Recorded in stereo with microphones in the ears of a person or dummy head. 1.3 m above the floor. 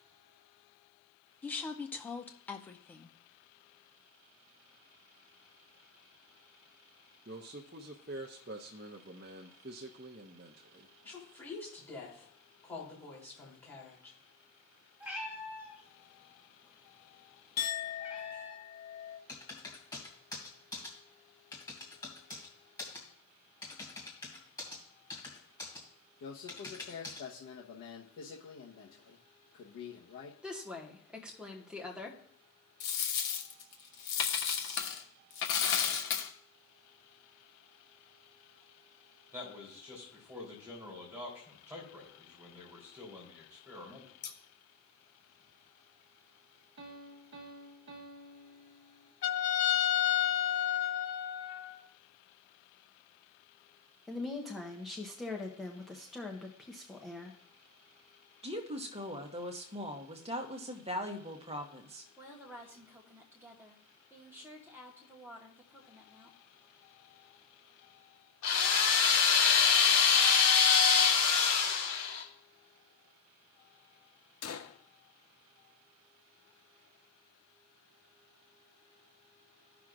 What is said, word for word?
You shall be told everything. Joseph was a fair specimen of a man physically and mentally. I shall freeze to death, called the voice from the carriage. Joseph was a fair specimen of a man physically and mentally. Could read and write. This way, explained the other. That was just before the general adoption of typewriters, when they were still in the experiment. In the meantime, she stared at them with a stern but peaceful air. Guipúzcoa, though a small, was doubtless a valuable province. Boil the rice and coconut together. Be sure to add to the water the coconut milk.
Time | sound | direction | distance
1.4 | a woman speaking | 10° left (ahead or behind) | 0.7 m
7.2 | a man speaking | 45° right (ahead or behind) | 0.6 m
11.0 | a woman speaking | 10° left (ahead or behind) | 3 m
15.0 | a cat meowing | 10° right (ahead or behind) | 2.5 m
17.6 | a clink | 50° left (ahead or behind) | 1.2 m
19.3 | typing on a keyboard | 20° left (ahead or behind) | 2 m
26.2 | a man speaking | 65° left (ahead or behind) | 1.0 m
30.4 | a woman speaking | 5° right (ahead or behind) | 1.2 m
32.8 | a dropped coin | 50° left (ahead or behind) | 1.2 m
39.3 | a man speaking | 10° right (ahead or behind) | 3.5 m
44.2 | scissors | 45° left (ahead or behind) | 0.7 m
46.8 | a piano | 60° right (ahead or behind) | 1.4 m
49.2 | a trumpet | 55° left (ahead or behind) | 1.5 m
54.1 | a woman speaking | centre (ahead or behind) | 0.9 m
58.4 | a woman speaking | 30° right (ahead or behind) | 1.1 m
62.2 | a woman speaking | 15° right (ahead or behind) | 1.3 m
68.4 | a drill | 70° left (ahead or behind) | 3 m
74.4 | a gunshot | 70° left (ahead or behind) | 1.1 m